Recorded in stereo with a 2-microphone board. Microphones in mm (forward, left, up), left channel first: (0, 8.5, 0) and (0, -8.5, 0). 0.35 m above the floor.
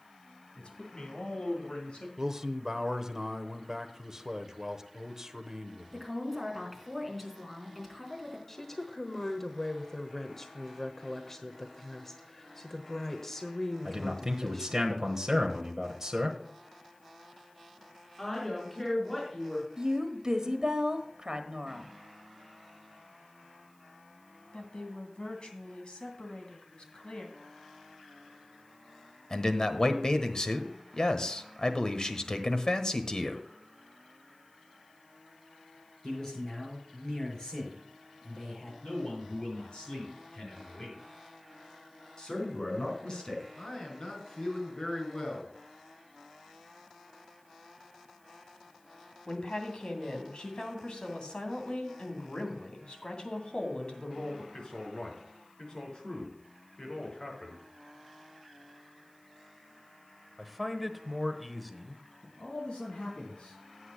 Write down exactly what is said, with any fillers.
It's put me all over in the Wilson, Bowers, and I went back to the sledge whilst Oates remained with me. The cones are about four inches long and covered with a... She took her mind away with a wrench from recollection of the past to the bright, serene... I did not think you would stand upon ceremony about it, sir. I don't care what you were... You busy, Belle? Cried Nora. That they were virtually separated was clear. And in that white bathing suit, yes, I believe she's taken a fancy to you. He was now near the city, and they had... No one who will not sleep can ever wake. Sir, you are not mistaken. I am not feeling very well. When Patty came in, she found Priscilla silently and grimly scratching a hole into the roller. It's all right. It's all true. It all happened. I find it more easy. All this unhappiness.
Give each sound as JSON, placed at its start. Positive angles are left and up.
{"t": 0.6, "sound": "a man speaking", "side_deg": 65, "distance_m": 2.5}
{"t": 2.2, "sound": "a man speaking", "side_deg": -20, "distance_m": 0.9}
{"t": 5.9, "sound": "a woman speaking", "side_deg": 10, "distance_m": 3.5}
{"t": 8.5, "sound": "a woman speaking", "side_deg": 20, "distance_m": 1.1}
{"t": 13.8, "sound": "a man speaking", "side_deg": -20, "distance_m": 1.2}
{"t": 18.2, "sound": "a woman speaking", "side_deg": 10, "distance_m": 5.0}
{"t": 19.8, "sound": "a woman speaking", "side_deg": -40, "distance_m": 1.4}
{"t": 24.5, "sound": "a woman speaking", "side_deg": 65, "distance_m": 2.5}
{"t": 29.3, "sound": "a man speaking", "side_deg": 45, "distance_m": 1.1}
{"t": 36.0, "sound": "a man speaking", "side_deg": 35, "distance_m": 6.0}
{"t": 38.8, "sound": "a man speaking", "side_deg": 50, "distance_m": 6.5}
{"t": 42.2, "sound": "a man speaking", "side_deg": 50, "distance_m": 4.0}
{"t": 43.6, "sound": "a man speaking", "side_deg": 35, "distance_m": 5.5}
{"t": 49.3, "sound": "a woman speaking", "side_deg": 60, "distance_m": 2.5}
{"t": 54.5, "sound": "a man speaking", "side_deg": 55, "distance_m": 4.5}
{"t": 60.4, "sound": "a man speaking", "side_deg": 0, "distance_m": 1.1}
{"t": 62.2, "sound": "a man speaking", "side_deg": 70, "distance_m": 3.0}